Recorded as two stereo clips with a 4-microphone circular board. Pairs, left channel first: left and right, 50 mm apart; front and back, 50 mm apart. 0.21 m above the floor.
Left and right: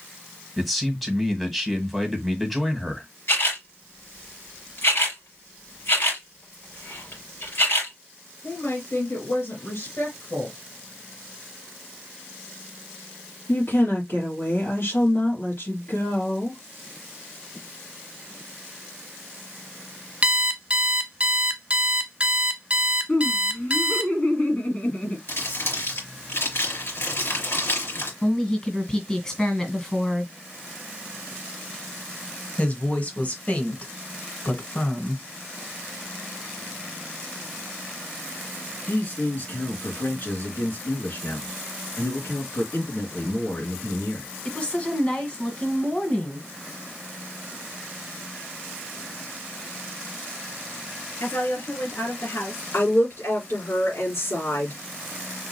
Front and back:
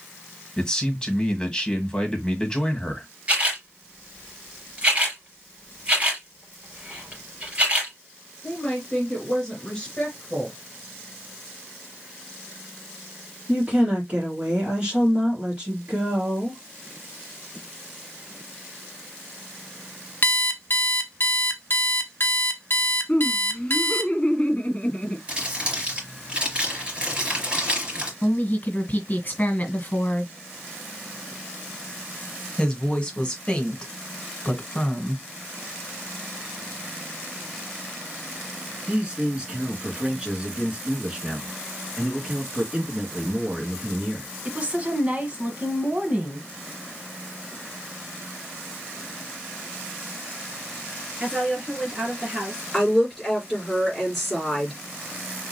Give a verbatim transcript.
It seemed to me that she invited me to join her. They might think it wasn't respectful. You cannot get away. I shall not let you go. Only he could repeat the experiment before. His voice was faint, but firm. These things count for Frenches against English now, and it will count for infinitely more in the coming year. It was such a nice-looking morning. As Alyosha went out of the house, I looked after her and sighed.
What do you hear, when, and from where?
0.6 s a man speaking: 5° left, 1.6 m
3.3 s a camera shutter: 115° left, 4 m
8.4 s a woman speaking: 70° left, 3 m
13.5 s a woman speaking: 110° left, 3.5 m
20.2 s an alarm clock: 30° right, 1.1 m
23.1 s laughter: 50° left, 2 m
25.3 s crumpling: 110° left, 4.5 m
28.2 s a woman speaking: 30° left, 1.7 m
32.6 s a woman speaking: 55° left, 2.0 m
38.9 s a man speaking: 110° left, 3 m
44.5 s a woman speaking: 135° left, 1.7 m
51.2 s a woman speaking: 105° left, 3 m
52.7 s a woman speaking: 85° left, 4 m